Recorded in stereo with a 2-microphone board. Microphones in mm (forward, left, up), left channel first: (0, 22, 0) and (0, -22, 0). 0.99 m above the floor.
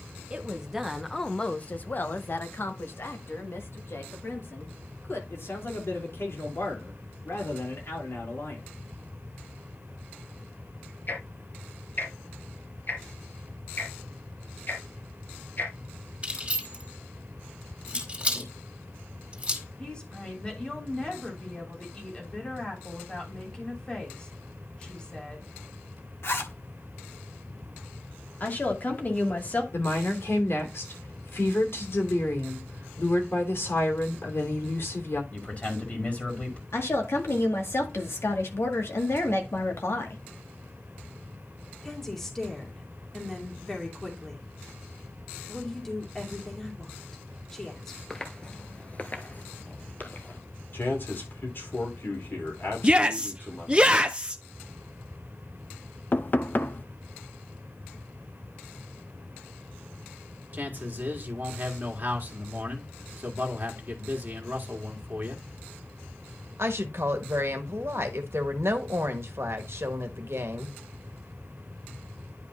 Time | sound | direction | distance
0.3 | a woman speaking | 20° right (ahead or behind) | 0.9 m
5.3 | a man speaking | 70° left (ahead or behind) | 3 m
11.1 | ticking | 50° left (ahead or behind) | 3.5 m
16.2 | keys jangling | 25° right (ahead or behind) | 1.9 m
19.8 | a woman speaking | 20° left (ahead or behind) | 3.5 m
26.2 | a zipper | 65° left (ahead or behind) | 1.3 m
28.4 | a woman speaking | 40° left (ahead or behind) | 2 m
29.7 | a woman speaking | 60° left (ahead or behind) | 2.5 m
35.3 | a man speaking | 35° left (ahead or behind) | 2 m
36.7 | a woman speaking | 75° left (ahead or behind) | 1.9 m
41.8 | a woman speaking | 10° left (ahead or behind) | 2.5 m
48.1 | footsteps | 10° left (ahead or behind) | 1.1 m
50.7 | a man speaking | 50° left (ahead or behind) | 3.5 m
52.8 | a shout | 20° right (ahead or behind) | 0.6 m
56.1 | knocking | 45° left (ahead or behind) | 0.7 m
60.5 | a man speaking | 40° right (ahead or behind) | 1.9 m
66.6 | a woman speaking | 70° right (ahead or behind) | 1.4 m